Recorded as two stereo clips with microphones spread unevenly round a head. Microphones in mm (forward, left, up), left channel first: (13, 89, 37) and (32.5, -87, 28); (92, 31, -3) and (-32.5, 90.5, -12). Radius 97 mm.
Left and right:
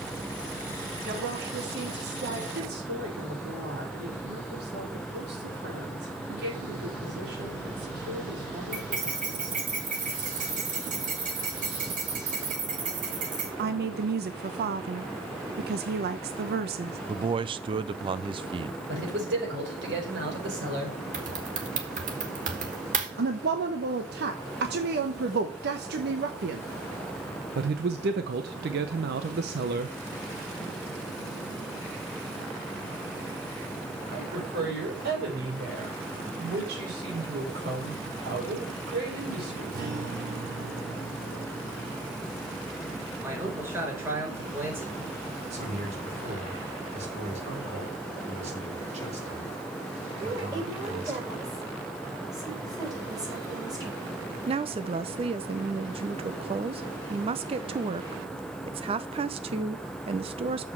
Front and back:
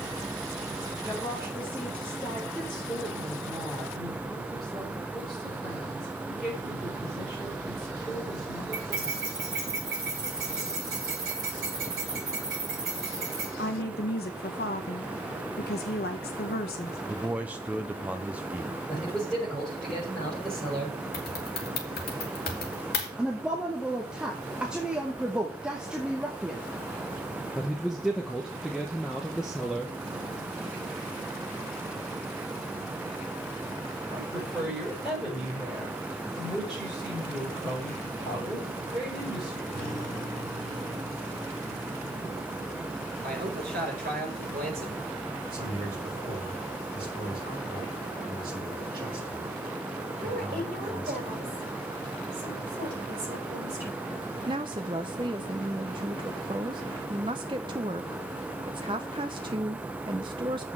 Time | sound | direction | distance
1.1 | a woman speaking | 105° right | 3 m
2.5 | a woman speaking | 115° right | 4 m
8.7 | cutlery clinking | 135° right | 5 m
13.6 | a woman speaking | 50° right | 1.0 m
17.1 | a man speaking | 130° right | 0.5 m
18.9 | a man speaking | 115° right | 5 m
21.1 | typing on a keyboard | 40° right | 2 m
23.2 | a woman speaking | 120° right | 0.9 m
27.6 | a man speaking | 120° right | 0.7 m
34.1 | a woman speaking | 120° right | 5 m
39.7 | a guitar | 115° right | 3.5 m
43.2 | a man speaking | 160° right | 4.5 m
45.5 | a man speaking | 140° right | 3.5 m
50.2 | a woman speaking | 155° right | 4.5 m
54.5 | a woman speaking | 140° right | 0.8 m